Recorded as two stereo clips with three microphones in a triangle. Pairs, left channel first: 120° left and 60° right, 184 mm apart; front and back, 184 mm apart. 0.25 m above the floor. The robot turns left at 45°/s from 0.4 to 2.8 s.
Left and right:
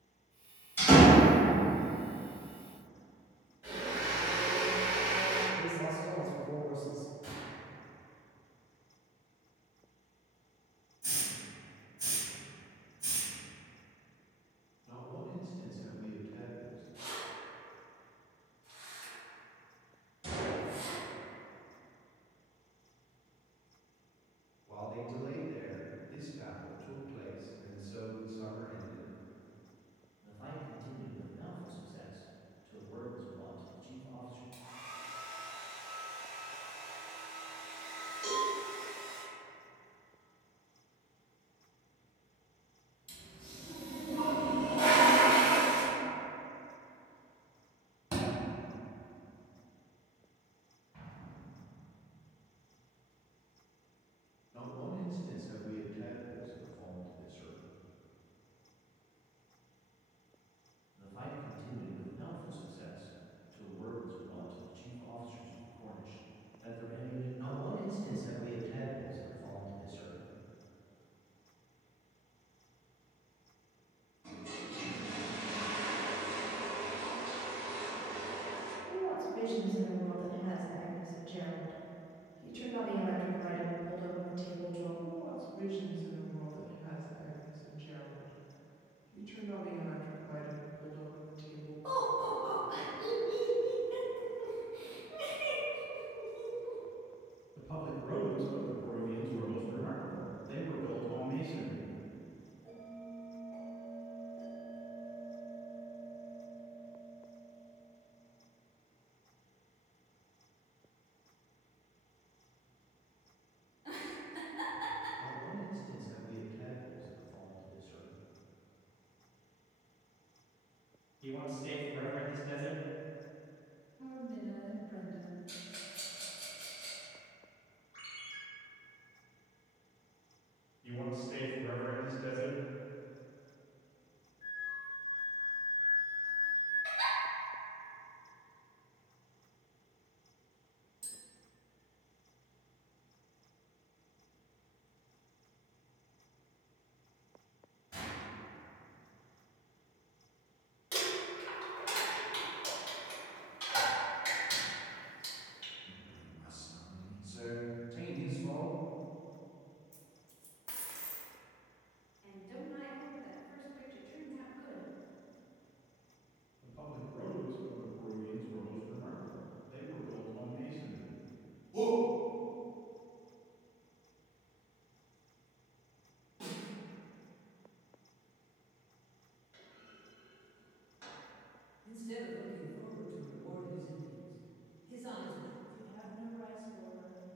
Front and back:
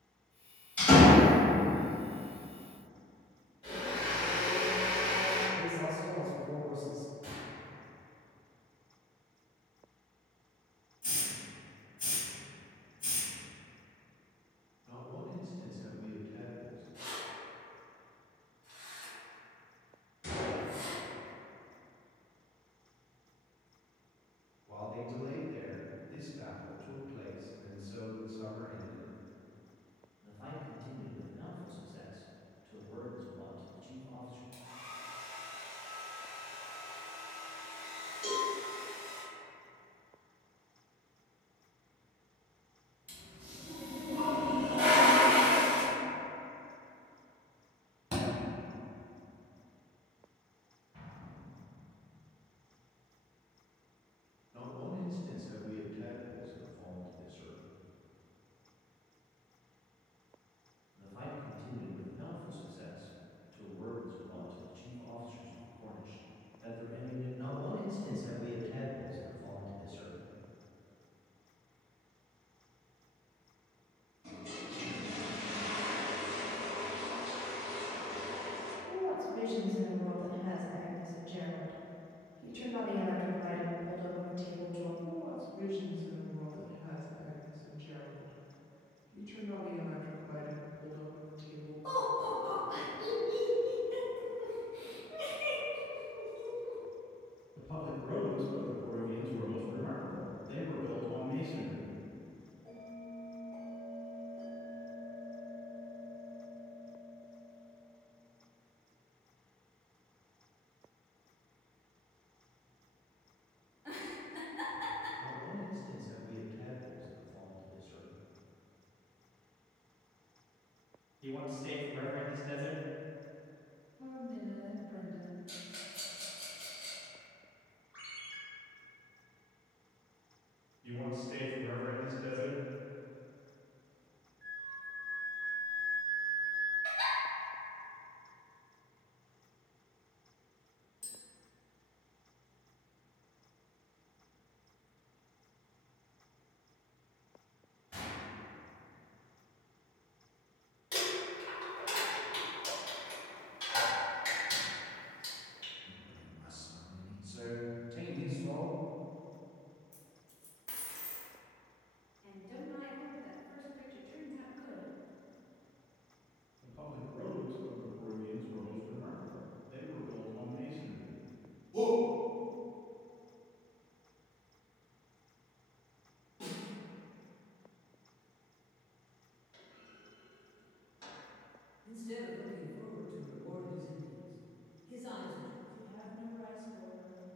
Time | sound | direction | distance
0.8 | a door slam | 65° left | 0.8 m
3.6 | a blender | 5° left | 1.2 m
5.6 | a man speaking | 125° right | 1.2 m
7.2 | a gunshot | 120° right | 1.5 m
11.0 | a hiss | 5° left | 0.6 m
14.9 | a man speaking | 35° right | 1.9 m
16.9 | keys jangling | 15° right | 1.1 m
20.2 | a gunshot | straight ahead | 1.0 m
24.7 | a man speaking | 55° left | 1.4 m
30.2 | a man speaking | 105° left | 1.0 m
34.5 | a hair dryer | 155° right | 1.0 m
38.2 | a cowbell | 100° right | 1.5 m
43.1 | a toilet flushing | 110° left | 0.5 m
48.1 | a thud | 135° right | 1.0 m
50.9 | an explosion | 150° right | 1.2 m
54.5 | a man speaking | 175° right | 1.1 m
61.0 | a man speaking | 105° left | 1.5 m
67.4 | a man speaking | 10° right | 1.5 m
74.2 | a toilet flushing | 135° right | 0.7 m
78.9 | a woman speaking | 110° left | 1.6 m
85.0 | a woman speaking | 140° right | 1.6 m
91.8 | laughter | 135° right | 1.2 m
97.5 | a man speaking | 30° left | 1.8 m
102.7 | a bell | 20° left | 1.2 m
113.8 | a giggle | 110° right | 0.7 m
115.2 | a man speaking | 65° left | 1.3 m
121.2 | a man speaking | 100° left | 1.2 m
124.0 | a woman speaking | 30° right | 1.9 m
125.5 | a rattle | 145° right | 1.0 m
127.9 | a ringtone | 105° left | 0.6 m
130.8 | a man speaking | 15° left | 1.2 m
134.4 | a flute | 90° left | 0.6 m
136.8 | a giggle | 125° left | 1.2 m
141.0 | tapping | 15° right | 0.6 m
147.9 | a gunshot | 70° left | 1.8 m
150.9 | crumpling | 50° left | 1.7 m
155.8 | a man speaking | 95° right | 1.5 m
159.9 | a dropped coin | 15° left | 0.7 m
162.2 | a woman speaking | 45° left | 1.4 m
166.6 | a man speaking | 135° left | 1.6 m
171.7 | a shout | 20° right | 1.0 m
176.4 | a snare drum | 30° left | 1.4 m
179.5 | a clunk | straight ahead | 1.1 m
181.8 | a man speaking | 5° left | 1.2 m
185.6 | a woman speaking | 175° left | 1.0 m